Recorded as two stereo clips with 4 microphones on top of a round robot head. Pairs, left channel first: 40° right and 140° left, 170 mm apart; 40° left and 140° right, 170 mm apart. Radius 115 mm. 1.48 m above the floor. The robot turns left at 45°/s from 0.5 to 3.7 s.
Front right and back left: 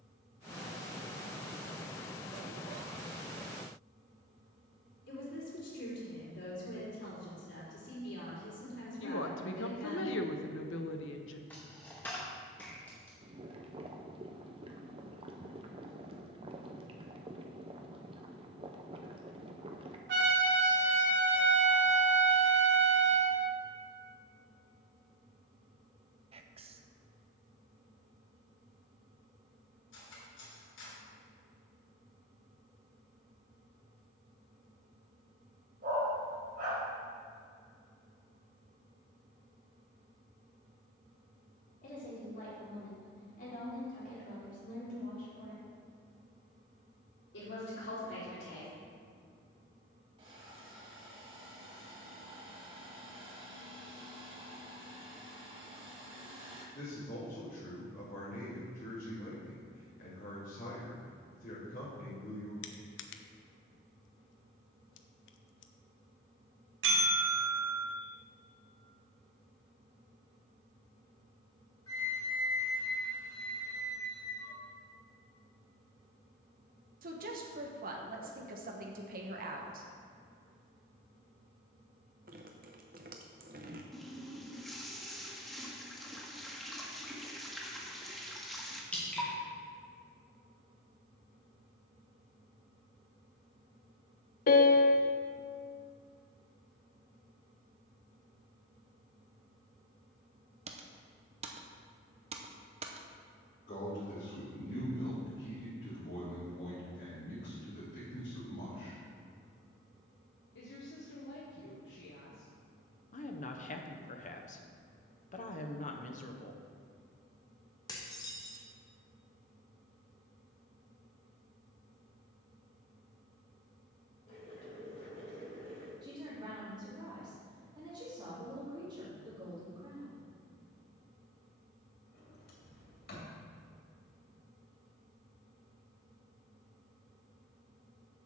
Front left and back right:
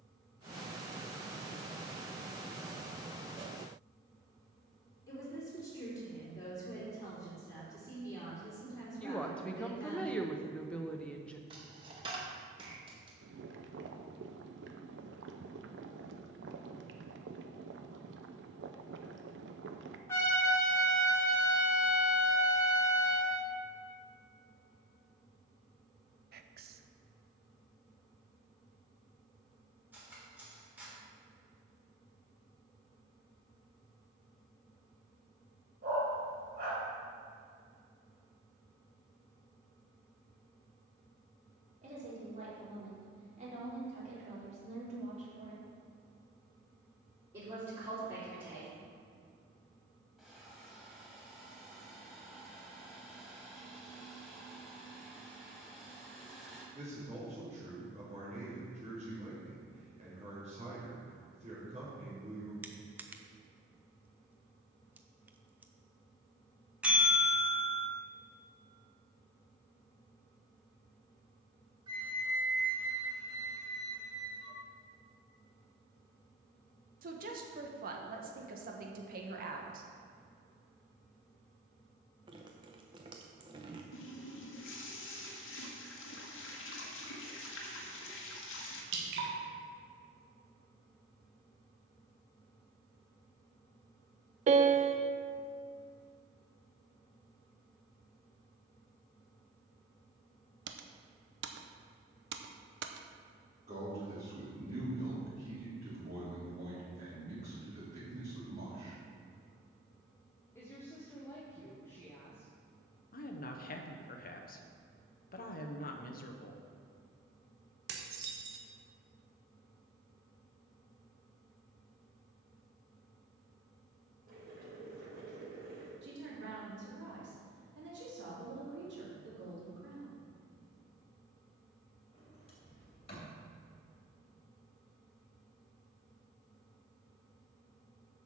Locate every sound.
5.1 s a woman speaking: 30° right, 4 m
9.0 s a woman speaking: 40° right, 0.8 m
11.5 s a dropped coin: 115° right, 0.8 m
13.2 s boiling: 160° right, 0.6 m
20.1 s a trumpet: 120° left, 2.5 m
26.3 s whispering: 165° right, 0.8 m
29.9 s cutlery clinking: 55° right, 3 m
35.8 s a dog barking: 175° right, 3.5 m
41.8 s a woman speaking: 85° right, 4.5 m
47.3 s a woman speaking: 70° right, 3.5 m
50.2 s a hiss: 135° left, 1.3 m
56.7 s a man speaking: 85° right, 3.5 m
62.6 s crushing: 55° right, 0.6 m
66.8 s a bell: 140° left, 1.7 m
71.9 s a flute: 95° right, 1.0 m
77.0 s a woman speaking: straight behind, 1.3 m
82.3 s dripping: 165° left, 0.6 m
83.9 s a running tap: 45° left, 1.4 m
88.9 s dripping: 125° right, 1.8 m
94.5 s a piano: 85° right, 0.6 m
100.7 s typing on a keyboard: 165° right, 0.6 m
103.7 s a man speaking: 90° right, 4 m
110.5 s a woman speaking: 35° right, 1.6 m
113.1 s a woman speaking: 5° left, 1.0 m
117.9 s dishes clattering: 110° right, 1.1 m
124.3 s boiling: 100° right, 4 m
126.0 s a woman speaking: 155° right, 3.5 m
132.1 s a sliding door: 15° right, 2.5 m